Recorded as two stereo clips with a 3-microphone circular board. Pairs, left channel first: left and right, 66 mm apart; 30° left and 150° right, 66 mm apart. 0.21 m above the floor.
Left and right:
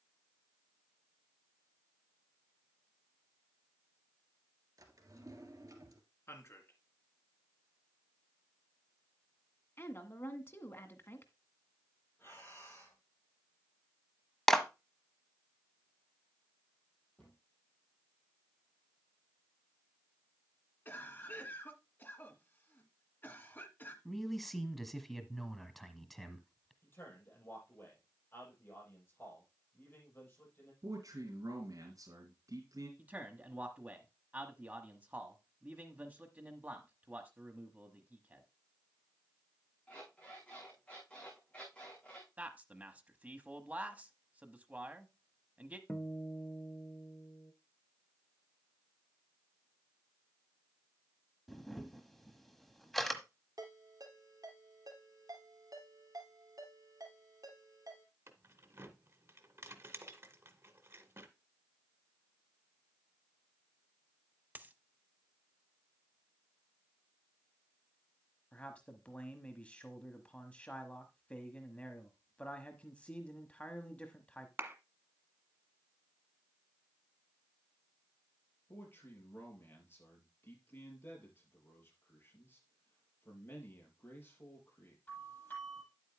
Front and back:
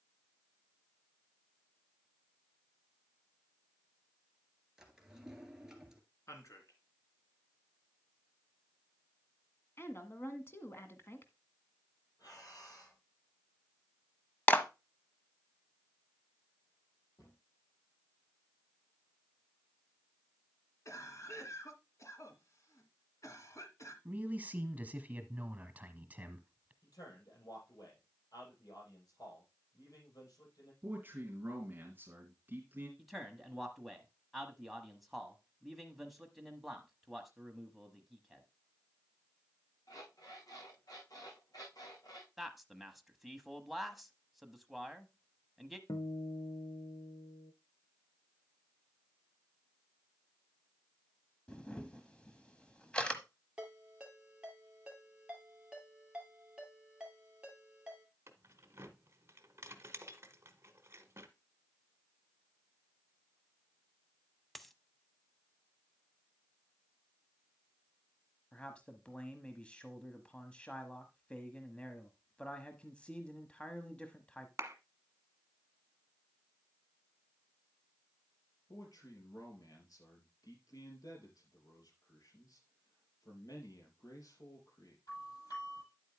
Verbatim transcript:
Hundred. And on the run, too, added Frank. Really seemed as if he had known our Tiny Tim. He turned and walked away, out of the audience hall, leaving von Schlichten and... Poetry and romance are deeply... He turned and walked away, out of the audience hall, leaving von Schlichten and Blount to watch the removal of the geekhead. "That's the master thief, old lass," said the squire, "and get..." Perhaps the blame may be shouldered upon Shylock, Fagin, and Ariel, but I had conceived an entirely different type. Poetry and romance are deeply indebted to the Rosicrucians for many a graceful creation.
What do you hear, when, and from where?
4.8 s a drawer: 70° right, 1.8 m
6.3 s a man speaking: 55° left, 2.5 m
9.8 s a woman speaking: 60° left, 1.6 m
12.2 s breathing: 40° left, 7 m
14.5 s a clap: 20° left, 0.9 m
17.2 s a cupboard door: 15° left, 5 m
20.9 s a cough: 40° left, 2.0 m
24.1 s a man speaking: 175° left, 1.3 m
26.8 s a man speaking: 35° left, 7.5 m
30.8 s a man speaking: 95° right, 3 m
33.0 s a man speaking: 60° right, 1.2 m
39.9 s an alarm clock: 20° left, 7.5 m
42.4 s a man speaking: 60° right, 1.0 m
45.9 s a guitar: 15° left, 0.8 m
51.5 s a camera shutter: 15° left, 1.3 m
53.6 s a ringtone: 75° right, 2.5 m
58.3 s keys jangling: 120° right, 1.0 m
64.5 s a dropped coin: 55° right, 0.6 m
68.5 s a man speaking: 65° left, 1.0 m
74.6 s a clap: 130° right, 1.3 m
78.7 s a man speaking: 40° left, 4 m
85.1 s a doorbell: 30° left, 9.5 m